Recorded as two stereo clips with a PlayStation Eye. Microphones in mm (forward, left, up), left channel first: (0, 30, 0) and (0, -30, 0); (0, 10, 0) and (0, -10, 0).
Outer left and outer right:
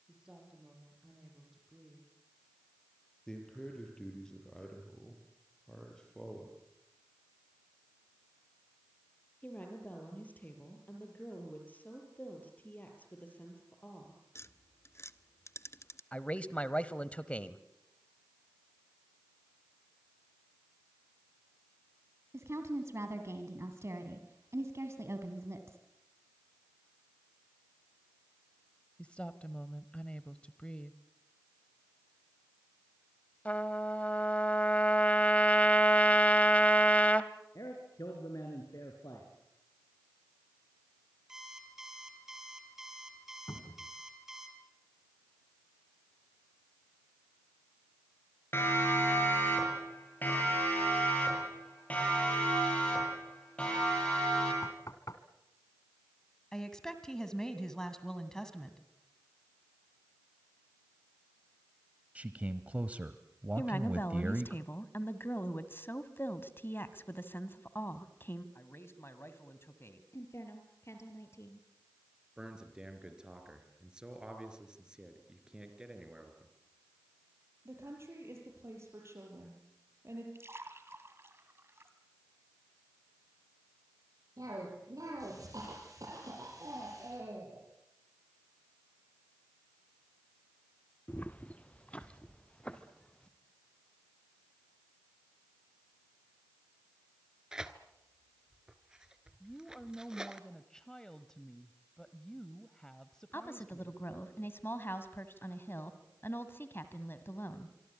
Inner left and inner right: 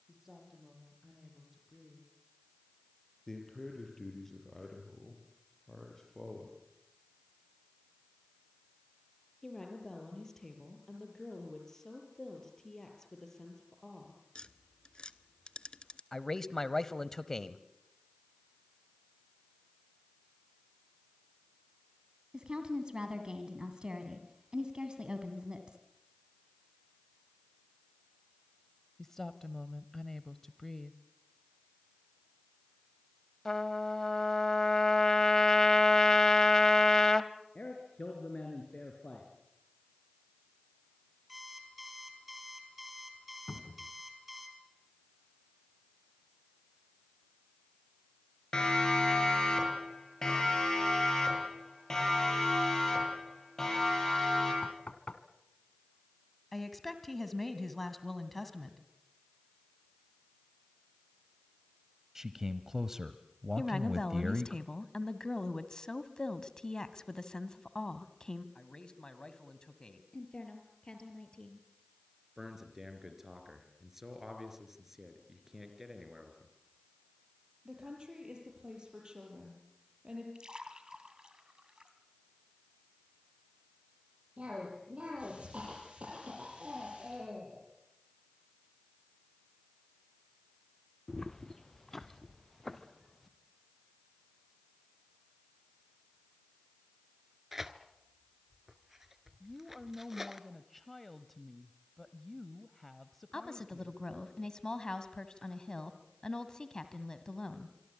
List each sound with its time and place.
0.1 s a woman speaking: 15° right (ahead or behind), 9 m; by 2.1 s 5° right (ahead or behind), 9.5 m
3.3 s a man speaking: 10° left (ahead or behind), 6 m
9.4 s a woman speaking: 25° left (ahead or behind), 6 m
14.3 s tapping: 50° left (ahead or behind), 0.6 m
16.1 s a man speaking: 20° left (ahead or behind), 1.0 m
22.3 s a woman speaking: 50° right (ahead or behind), 2 m
29.0 s a woman speaking: 20° left (ahead or behind), 1.0 m
33.5 s a trumpet: 25° left (ahead or behind), 1.0 m
37.5 s a man speaking: 70° left (ahead or behind), 4 m
41.3 s an alarm clock: 10° right (ahead or behind), 4 m
43.5 s a cupboard door: 60° left (ahead or behind), 2.5 m
48.5 s a siren: 40° left (ahead or behind), 6 m; by 54.5 s 20° left (ahead or behind), 12.5 m
54.6 s knocking: 65° left (ahead or behind), 1.5 m
56.5 s a woman speaking: 10° left (ahead or behind), 2 m
62.1 s a man speaking: 25° right (ahead or behind), 1.0 m
63.6 s a woman speaking: 40° left (ahead or behind), 1.6 m
68.5 s a man speaking: 45° left (ahead or behind), 2 m
70.1 s a woman speaking: 50° left (ahead or behind), 4.5 m
72.4 s a man speaking: 15° right (ahead or behind), 4.5 m
77.7 s a woman speaking: 50° right (ahead or behind), 8 m
80.3 s a splash: 45° right (ahead or behind), 2.5 m
84.4 s a cough: 70° right (ahead or behind), 8 m
91.1 s footsteps: 30° left (ahead or behind), 0.8 m; by 93.3 s 15° left (ahead or behind), 3.5 m
97.5 s tearing paper: 10° right (ahead or behind), 1.2 m
99.4 s a woman speaking: 10° left (ahead or behind), 1.0 m
103.3 s a woman speaking: 40° left (ahead or behind), 1.7 m